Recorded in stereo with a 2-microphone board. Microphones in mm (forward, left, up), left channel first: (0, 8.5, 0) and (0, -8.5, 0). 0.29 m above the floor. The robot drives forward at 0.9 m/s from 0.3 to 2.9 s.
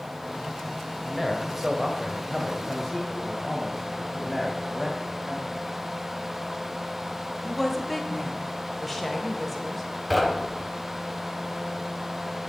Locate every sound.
1.1 s a man speaking: 15° right (ahead or behind), 1.2 m; by 5.5 s 10° right (ahead or behind), 1.7 m
7.4 s a woman speaking: centre (ahead or behind), 1.4 m
10.1 s knocking: 5° right (ahead or behind), 0.9 m